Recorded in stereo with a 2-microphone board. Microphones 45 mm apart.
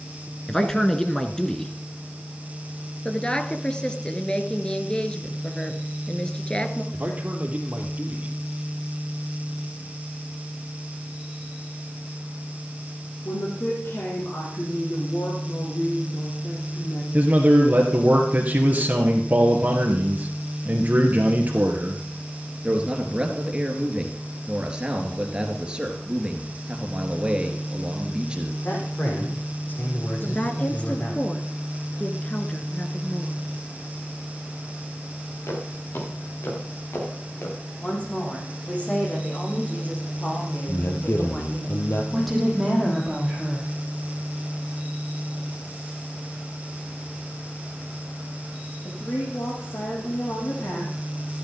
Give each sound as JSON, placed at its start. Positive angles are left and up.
{"t": 0.5, "sound": "a man speaking", "side_deg": 15, "distance_m": 1.6}
{"t": 3.0, "sound": "a woman speaking", "side_deg": 15, "distance_m": 1.5}
{"t": 6.9, "sound": "a man speaking", "side_deg": -30, "distance_m": 2.5}
{"t": 13.2, "sound": "a woman speaking", "side_deg": 65, "distance_m": 5.0}
{"t": 17.1, "sound": "a man speaking", "side_deg": -40, "distance_m": 2.0}
{"t": 22.6, "sound": "a man speaking", "side_deg": -20, "distance_m": 2.5}
{"t": 28.6, "sound": "a man speaking", "side_deg": 50, "distance_m": 7.0}
{"t": 30.2, "sound": "a woman speaking", "side_deg": 30, "distance_m": 1.5}
{"t": 35.5, "sound": "footsteps", "side_deg": 70, "distance_m": 8.0}
{"t": 37.8, "sound": "a woman speaking", "side_deg": 25, "distance_m": 6.0}
{"t": 40.7, "sound": "a man speaking", "side_deg": 65, "distance_m": 2.5}
{"t": 42.1, "sound": "a woman speaking", "side_deg": -5, "distance_m": 5.0}
{"t": 48.8, "sound": "a woman speaking", "side_deg": 60, "distance_m": 7.0}